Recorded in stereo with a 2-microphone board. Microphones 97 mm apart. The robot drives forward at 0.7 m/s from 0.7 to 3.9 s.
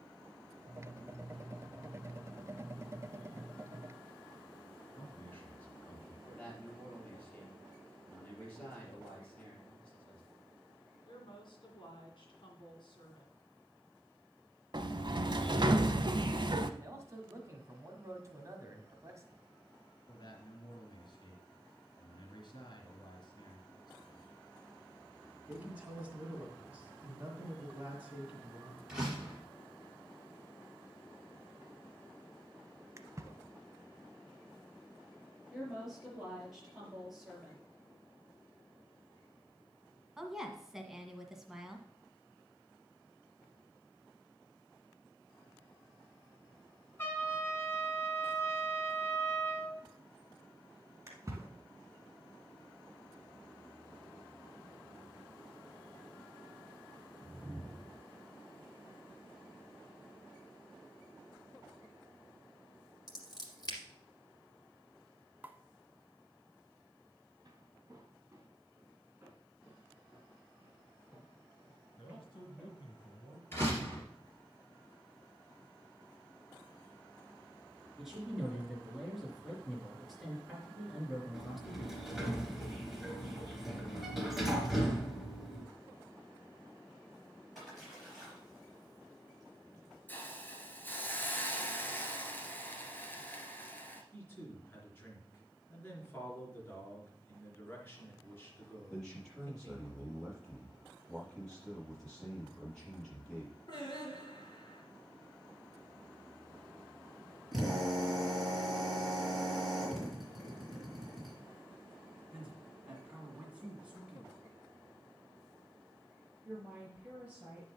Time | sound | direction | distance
4.9 | a man speaking | 20° left (ahead or behind) | 3 m
6.3 | a man speaking | 15° left (ahead or behind) | 4.5 m
11.1 | a woman speaking | 55° left (ahead or behind) | 2.5 m
14.7 | a sliding door | 55° right (ahead or behind) | 0.7 m
16.8 | a man speaking | 35° right (ahead or behind) | 1.7 m
20.1 | a man speaking | 55° left (ahead or behind) | 3 m
25.5 | a man speaking | 15° right (ahead or behind) | 2.5 m
28.9 | a door slam | 10° right (ahead or behind) | 4 m
33.0 | a splash | 35° right (ahead or behind) | 0.6 m
35.5 | a woman speaking | 5° right (ahead or behind) | 4 m
40.2 | a woman speaking | 5° right (ahead or behind) | 1.8 m
47.0 | a trumpet | 25° left (ahead or behind) | 1.9 m
51.1 | a splash | 35° right (ahead or behind) | 2 m
57.2 | a whoosh | 10° right (ahead or behind) | 0.7 m
63.1 | scissors | 45° left (ahead or behind) | 2.5 m
65.4 | a pop | 20° right (ahead or behind) | 0.5 m
67.5 | footsteps | 40° right (ahead or behind) | 2 m
72.0 | a man speaking | 65° left (ahead or behind) | 2.5 m
73.5 | a door slam | 25° left (ahead or behind) | 3.5 m
78.0 | a man speaking | 5° right (ahead or behind) | 3.5 m
81.3 | a sliding door | 5° right (ahead or behind) | 2.5 m
87.5 | a splash | centre (ahead or behind) | 5.5 m
90.1 | a hiss | 20° left (ahead or behind) | 1.4 m
94.1 | a man speaking | 20° left (ahead or behind) | 3.5 m
98.9 | a man speaking | 5° left (ahead or behind) | 5 m
103.7 | singing | 45° left (ahead or behind) | 3 m
107.5 | a drill | centre (ahead or behind) | 3.5 m
112.3 | a man speaking | 15° right (ahead or behind) | 1.9 m
116.5 | a woman speaking | 15° right (ahead or behind) | 4.5 m